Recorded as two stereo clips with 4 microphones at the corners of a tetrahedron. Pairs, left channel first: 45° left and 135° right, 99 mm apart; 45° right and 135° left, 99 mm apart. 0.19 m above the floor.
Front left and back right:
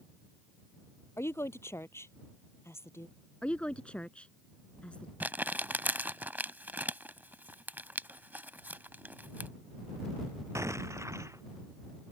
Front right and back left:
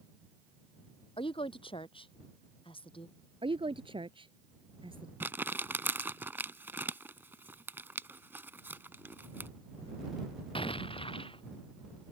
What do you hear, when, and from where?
1.2 s a woman speaking: 20° right
3.4 s a woman speaking: 125° left
5.2 s crumpling: 175° left
10.6 s an explosion: 75° right